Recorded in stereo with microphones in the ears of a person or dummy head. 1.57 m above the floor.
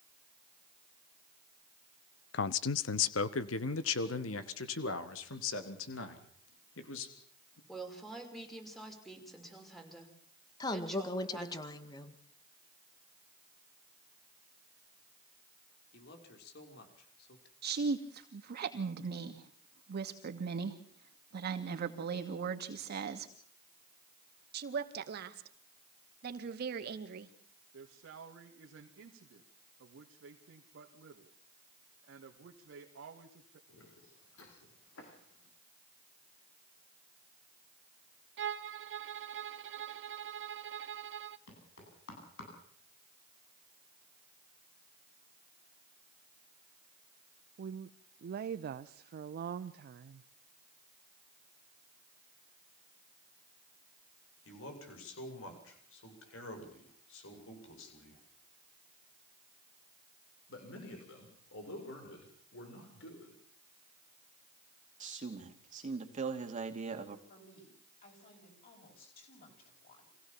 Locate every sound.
2.3 s a man speaking: 60° left (ahead or behind), 0.7 m; by 7.6 s 80° left, 4 m
7.7 s a woman speaking: 5° left (ahead or behind), 5.5 m
10.6 s a woman speaking: 25° left (ahead or behind), 2.0 m
15.9 s a man speaking: 65° left (ahead or behind), 4.5 m
17.6 s a woman speaking: 60° right (ahead or behind), 2 m
24.5 s a woman speaking: 60° right (ahead or behind), 2 m
27.7 s a man speaking: 80° right, 2.5 m
33.7 s footsteps: 75° left (ahead or behind), 9 m
38.4 s a violin: 65° right (ahead or behind), 1.0 m
41.5 s knocking: 75° left (ahead or behind), 9.5 m
47.6 s a woman speaking: 60° right (ahead or behind), 0.9 m
54.5 s a man speaking: 85° left, 8 m
60.5 s a man speaking: 75° left (ahead or behind), 5.5 m
65.0 s a man speaking: 40° right (ahead or behind), 2.5 m
67.3 s a woman speaking: 50° left (ahead or behind), 7.5 m